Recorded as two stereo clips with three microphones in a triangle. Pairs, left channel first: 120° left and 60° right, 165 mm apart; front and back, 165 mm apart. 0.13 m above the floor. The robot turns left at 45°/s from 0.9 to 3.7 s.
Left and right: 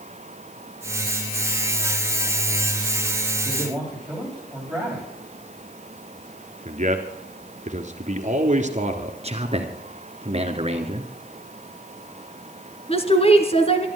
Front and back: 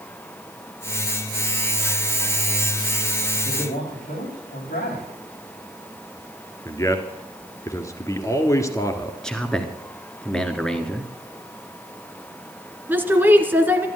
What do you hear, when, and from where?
3.5 s a man speaking: 40° left, 9 m; by 5.1 s 30° left, 9 m
6.7 s a man speaking: 65° right, 1.9 m
9.2 s a man speaking: 85° right, 2.0 m
12.9 s a woman speaking: 110° left, 2.0 m